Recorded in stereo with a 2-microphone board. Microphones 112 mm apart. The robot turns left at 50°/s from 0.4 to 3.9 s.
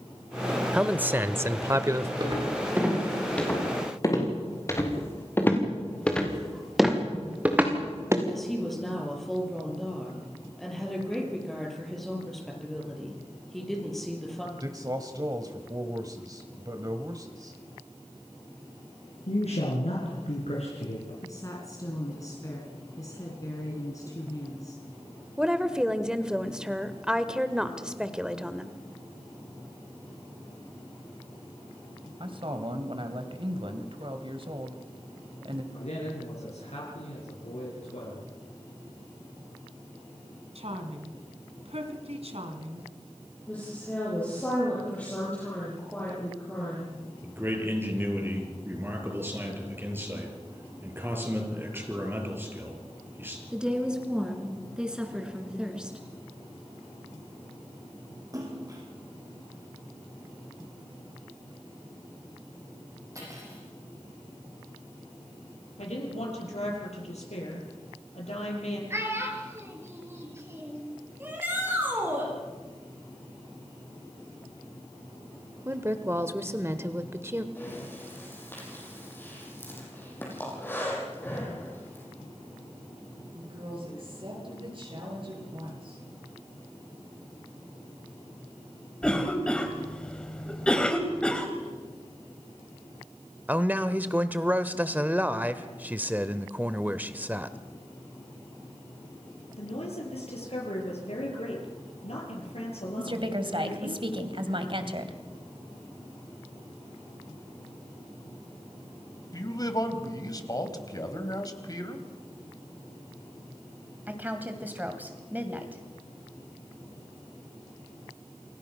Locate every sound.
0.7 s a man speaking: 10° right (ahead or behind), 0.9 m; by 2.1 s 25° right (ahead or behind), 0.9 m
2.2 s footsteps: 40° right (ahead or behind), 8 m; by 8.2 s 25° right (ahead or behind), 4.5 m
8.3 s a woman speaking: 5° left (ahead or behind), 7 m
14.6 s a man speaking: 35° right (ahead or behind), 1.4 m
19.3 s a man speaking: 75° left (ahead or behind), 4.5 m
21.2 s a woman speaking: 30° left (ahead or behind), 3.5 m
25.4 s a woman speaking: 5° right (ahead or behind), 1.4 m
32.2 s a man speaking: 55° right (ahead or behind), 2 m
35.7 s a man speaking: 80° left, 6.5 m
40.5 s a woman speaking: 70° right (ahead or behind), 3.5 m
43.5 s a woman speaking: 15° left (ahead or behind), 9 m
47.2 s a man speaking: 20° right (ahead or behind), 6 m
53.5 s a woman speaking: 10° right (ahead or behind), 4 m
58.3 s a splash: 30° right (ahead or behind), 6.5 m
63.1 s cutlery clinking: 30° right (ahead or behind), 10 m
65.8 s a woman speaking: 80° left, 9 m
68.9 s a child speaking: 25° right (ahead or behind), 4.5 m
71.2 s a shout: 20° right (ahead or behind), 10 m
75.7 s a woman speaking: 25° right (ahead or behind), 1.2 m
77.5 s breathing: 20° left (ahead or behind), 7.5 m
83.3 s a woman speaking: 50° right (ahead or behind), 8.5 m
89.0 s a cough: 10° left (ahead or behind), 1.5 m
93.5 s a man speaking: 15° right (ahead or behind), 1.0 m
99.6 s a woman speaking: 70° left (ahead or behind), 7 m
103.0 s a woman speaking: 50° right (ahead or behind), 2 m
109.3 s a man speaking: 35° left (ahead or behind), 2.5 m
114.1 s a woman speaking: 15° right (ahead or behind), 2 m